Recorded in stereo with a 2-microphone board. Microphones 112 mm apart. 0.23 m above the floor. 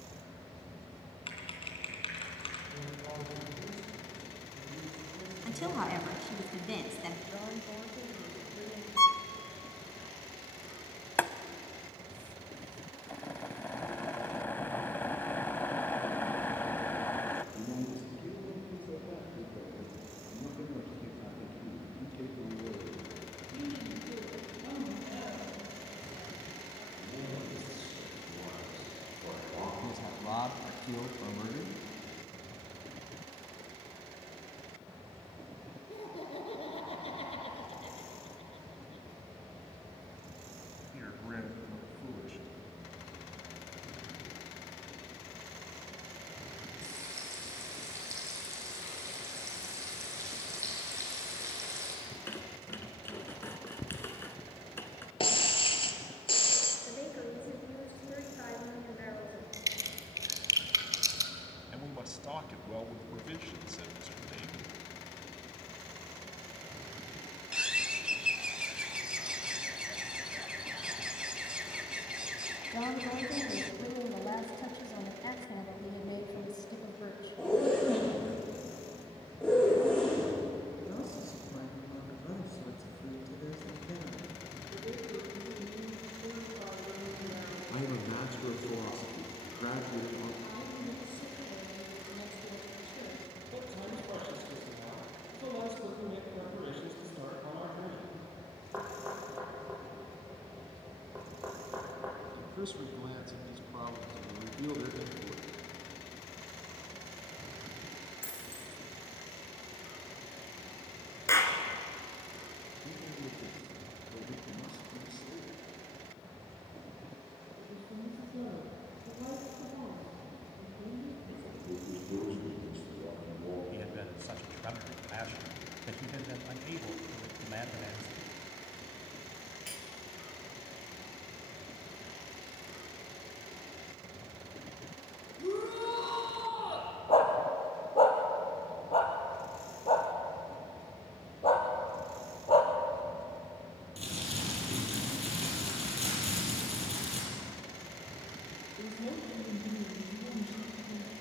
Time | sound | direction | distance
1.3 | typing on a keyboard | 55° left (ahead or behind) | 3 m
2.7 | a man speaking | 70° right (ahead or behind) | 8 m
5.4 | a woman speaking | centre (ahead or behind) | 1.7 m
7.3 | a woman speaking | 15° left (ahead or behind) | 1.4 m
9.0 | a violin | 30° left (ahead or behind) | 0.6 m
11.2 | boiling | 20° left (ahead or behind) | 0.7 m
17.5 | a man speaking | 15° left (ahead or behind) | 6 m
23.5 | a woman speaking | 75° right (ahead or behind) | 6.5 m
27.0 | a man speaking | 70° right (ahead or behind) | 9.5 m
29.8 | a man speaking | 40° left (ahead or behind) | 1.5 m
35.9 | laughter | 65° left (ahead or behind) | 3 m
40.9 | a man speaking | centre (ahead or behind) | 1.6 m
46.8 | frying | 25° right (ahead or behind) | 4.5 m
52.1 | a squeak | 20° left (ahead or behind) | 1.4 m
55.2 | breaking glass | 55° left (ahead or behind) | 1.7 m
56.9 | a woman speaking | 15° left (ahead or behind) | 4.5 m
59.5 | a crack | 30° right (ahead or behind) | 1.2 m
61.7 | a man speaking | 5° right (ahead or behind) | 1.1 m
67.5 | a bird | 10° right (ahead or behind) | 0.6 m
72.7 | a woman speaking | 40° left (ahead or behind) | 2 m
77.4 | a zipper | 10° left (ahead or behind) | 9 m
80.9 | a woman speaking | 30° left (ahead or behind) | 3.5 m
84.7 | a woman speaking | 60° right (ahead or behind) | 6 m
87.7 | a man speaking | 60° left (ahead or behind) | 2.5 m
90.4 | a woman speaking | 50° left (ahead or behind) | 4.5 m
93.5 | a man speaking | 60° right (ahead or behind) | 4.5 m
98.7 | knocking | 20° right (ahead or behind) | 5 m
102.3 | a man speaking | 45° right (ahead or behind) | 2.0 m
108.2 | a dropped coin | 15° left (ahead or behind) | 4.5 m
111.3 | a clap | 25° left (ahead or behind) | 2 m
112.8 | a man speaking | 45° left (ahead or behind) | 3 m
117.6 | a woman speaking | 70° right (ahead or behind) | 3 m
121.2 | a man speaking | 55° right (ahead or behind) | 6.5 m
123.7 | a man speaking | 20° right (ahead or behind) | 1.6 m
129.7 | cutlery clinking | 5° right (ahead or behind) | 2.5 m
135.4 | a shout | 40° left (ahead or behind) | 4.5 m
137.1 | a dog barking | 60° left (ahead or behind) | 3 m
144.0 | crumpling | 70° right (ahead or behind) | 5.5 m
148.8 | a woman speaking | 75° left (ahead or behind) | 6 m